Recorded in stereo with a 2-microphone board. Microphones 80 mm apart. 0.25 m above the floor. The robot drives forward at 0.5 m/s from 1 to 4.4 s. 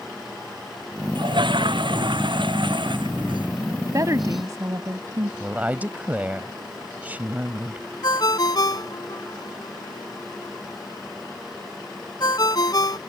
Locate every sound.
1.1 s a toilet flushing: 85° right
3.9 s a woman speaking: 45° right (ahead or behind)
5.4 s a woman speaking: 20° right (ahead or behind)
8.0 s a ringtone: 60° left (ahead or behind)